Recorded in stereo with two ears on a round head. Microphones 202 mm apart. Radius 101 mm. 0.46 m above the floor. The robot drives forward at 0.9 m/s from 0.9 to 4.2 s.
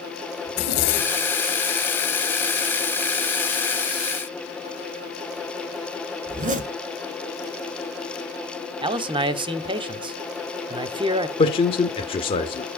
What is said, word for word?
Alice and I have seen patients, and I fear I... Questions and exercises.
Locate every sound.
0.5 s a zipper: 70° left (ahead or behind), 1.3 m; by 1.3 s 75° left (ahead or behind), 1.2 m
6.3 s a zipper: 35° right (ahead or behind), 1.5 m
8.8 s a man speaking: 20° right (ahead or behind), 0.8 m
11.4 s a man speaking: 25° left (ahead or behind), 1.2 m